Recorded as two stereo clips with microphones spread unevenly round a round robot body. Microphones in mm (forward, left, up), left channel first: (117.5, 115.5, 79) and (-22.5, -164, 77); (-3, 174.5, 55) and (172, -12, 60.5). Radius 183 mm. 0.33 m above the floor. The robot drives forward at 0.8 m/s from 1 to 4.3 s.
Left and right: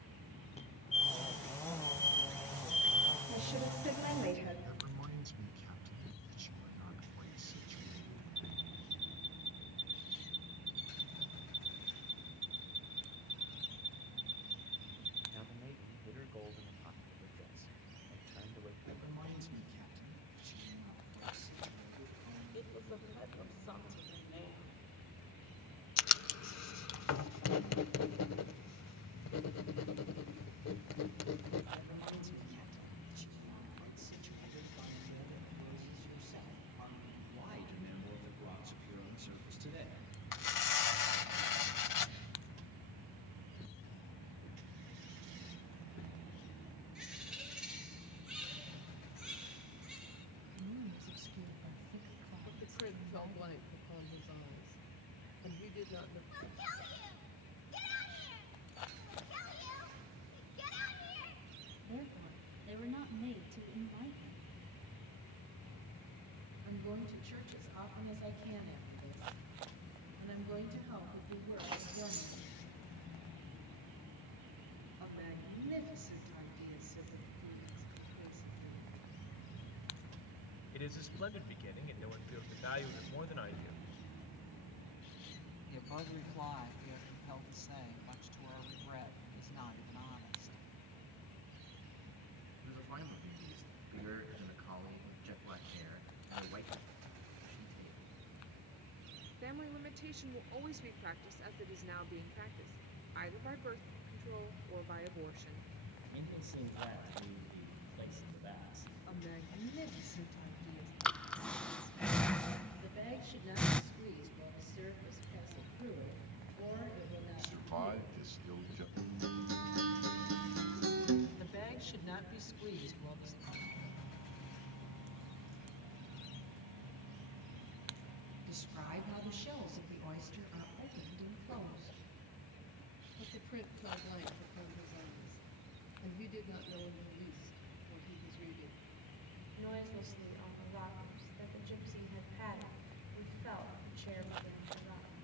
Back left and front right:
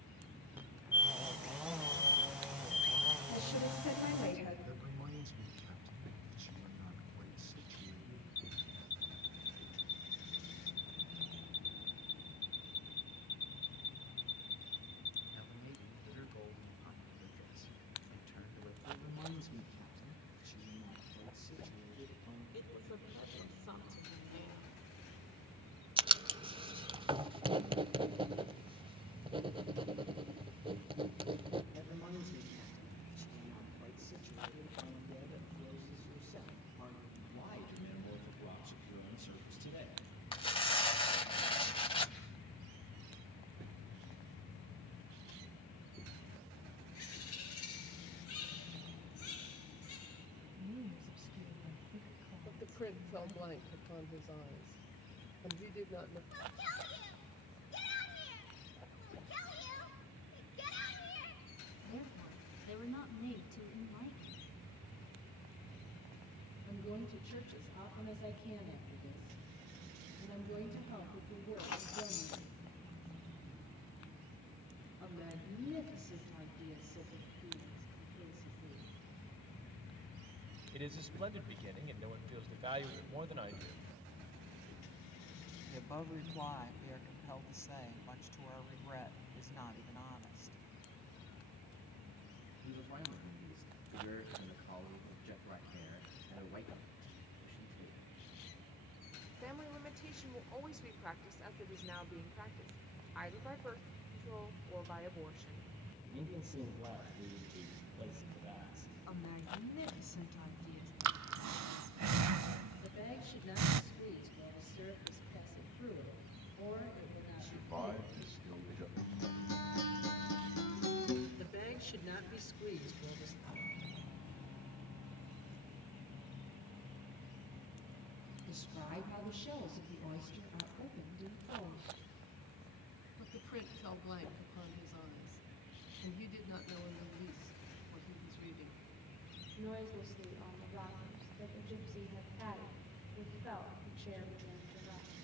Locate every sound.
0.6 s a fire alarm: 30° left, 1.9 m; by 3.3 s 165° left, 2 m
3.3 s a woman speaking: 175° left, 7.5 m
4.6 s a man speaking: 85° right, 2 m
8.3 s an alarm: 170° left, 9.5 m
15.3 s a man speaking: 160° left, 2.5 m
18.9 s a man speaking: 155° right, 8 m
22.5 s a woman speaking: 120° left, 9.5 m
26.0 s writing: 25° left, 1.1 m
31.7 s a man speaking: 140° right, 10 m
37.3 s a man speaking: straight behind, 8 m
40.3 s tearing paper: 65° left, 2.5 m
47.0 s a bird: 155° left, 2 m
50.6 s a woman speaking: 135° right, 2.5 m
52.5 s a woman speaking: 55° left, 1.6 m
56.3 s a shout: 105° left, 2 m
61.8 s a woman speaking: 170° left, 3.5 m
66.7 s a woman speaking: 155° right, 8.5 m
71.6 s keys jangling: 170° left, 2.5 m
75.0 s a woman speaking: 135° right, 6 m
80.7 s a man speaking: 20° left, 3 m
85.7 s a woman speaking: 55° left, 2.5 m
92.6 s a man speaking: 160° right, 5 m
99.4 s a woman speaking: 135° right, 1.4 m
106.1 s a man speaking: 125° right, 8.5 m
109.1 s a woman speaking: 125° left, 3 m
111.0 s breathing: 25° right, 0.7 m
112.8 s a woman speaking: 175° left, 7 m
117.4 s a man speaking: 135° right, 2.5 m
119.0 s a guitar: 170° right, 3 m
121.4 s a woman speaking: 80° left, 4 m
123.4 s a microwave: 145° right, 5 m
128.5 s a woman speaking: 160° right, 8.5 m
133.2 s a woman speaking: 130° left, 4 m
139.6 s a woman speaking: 135° right, 8 m